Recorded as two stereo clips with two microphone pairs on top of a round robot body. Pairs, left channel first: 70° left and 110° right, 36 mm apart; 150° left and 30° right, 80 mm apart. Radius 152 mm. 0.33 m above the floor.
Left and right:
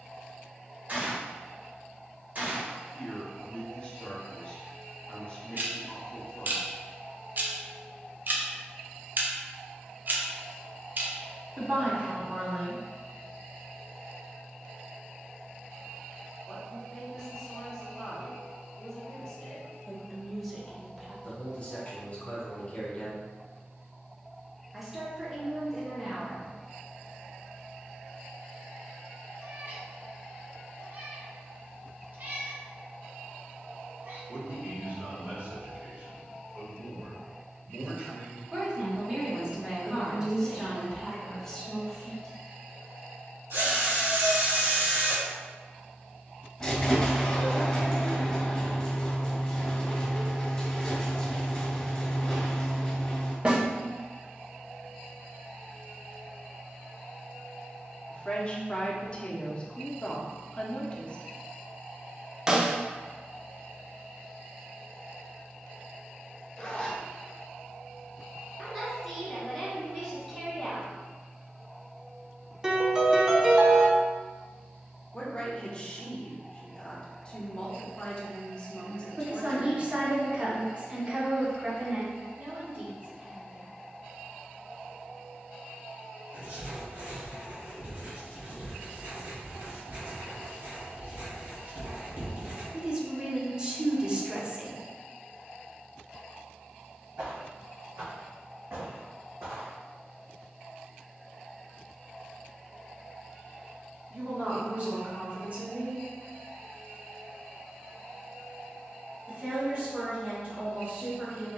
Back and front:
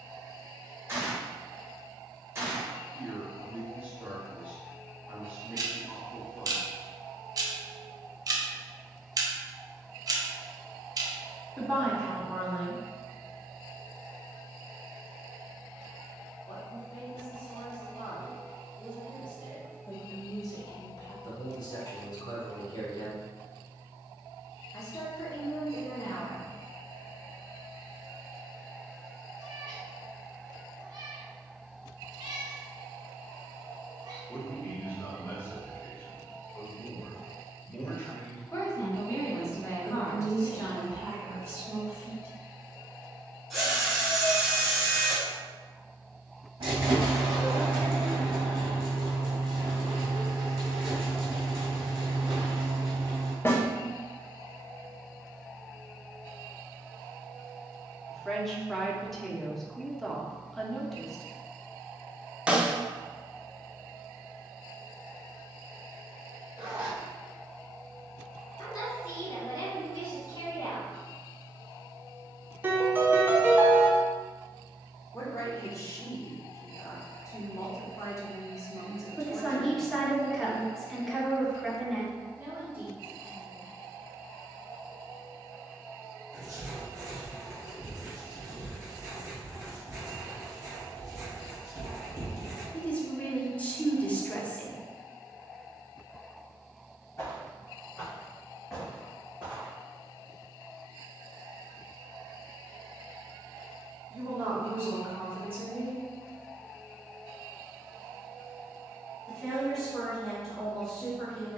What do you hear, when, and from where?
0.9 s a gunshot: 75° right, 1.2 m
2.9 s a man speaking: 10° left, 1.6 m
5.6 s ticking: 70° right, 0.5 m
11.6 s a woman speaking: 115° right, 1.3 m
16.5 s a man speaking: 145° left, 1.4 m
19.9 s a woman speaking: 165° left, 1.2 m
21.2 s a man speaking: 115° left, 1.5 m
24.7 s a woman speaking: straight behind, 0.9 m
29.4 s a cat meowing: 70° right, 0.8 m
34.3 s a man speaking: 140° right, 1.6 m
38.5 s a woman speaking: 165° right, 1.6 m
39.9 s a woman speaking: 5° right, 1.4 m
43.5 s a drill: 120° right, 1.7 m
46.6 s a squeak: straight ahead, 1.4 m
53.5 s a snare drum: 145° right, 0.9 m
58.1 s a woman speaking: 35° left, 0.9 m
62.5 s a snare drum: 60° right, 0.7 m
66.6 s a zipper: straight ahead, 1.4 m
68.6 s a woman speaking: 170° left, 1.3 m
72.6 s a piano: 50° right, 0.9 m
75.1 s a woman speaking: 110° left, 1.1 m
79.2 s a woman speaking: 100° right, 1.0 m
82.4 s a woman speaking: 75° right, 1.9 m
86.3 s writing: 80° right, 1.7 m
92.7 s a woman speaking: 125° right, 1.0 m
97.2 s footsteps: 155° right, 1.6 m; by 99.7 s 105° right, 1.3 m
104.1 s a woman speaking: 75° right, 1.7 m
109.3 s a woman speaking: 105° right, 1.2 m